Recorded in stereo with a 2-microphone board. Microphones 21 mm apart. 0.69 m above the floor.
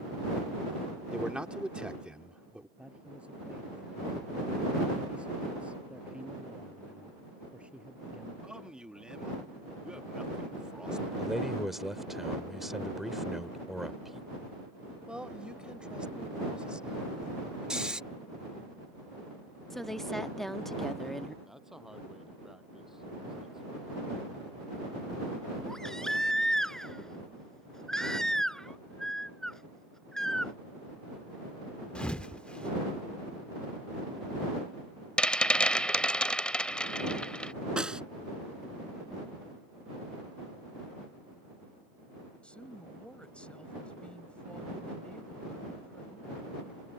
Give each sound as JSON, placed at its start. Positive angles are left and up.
{"t": 1.1, "sound": "a man speaking", "side_deg": -55}
{"t": 2.8, "sound": "a man speaking", "side_deg": -80}
{"t": 8.4, "sound": "a man speaking", "side_deg": -45}
{"t": 11.2, "sound": "a man speaking", "side_deg": -10}
{"t": 15.1, "sound": "a woman speaking", "side_deg": -55}
{"t": 17.7, "sound": "snoring", "side_deg": -40}
{"t": 19.7, "sound": "a woman speaking", "side_deg": 10}
{"t": 21.4, "sound": "a man speaking", "side_deg": -15}
{"t": 25.6, "sound": "a baby crying", "side_deg": 30}
{"t": 31.9, "sound": "a thud", "side_deg": 60}
{"t": 35.2, "sound": "a rattle", "side_deg": 60}
{"t": 37.8, "sound": "a snare drum", "side_deg": -50}
{"t": 42.4, "sound": "a woman speaking", "side_deg": 65}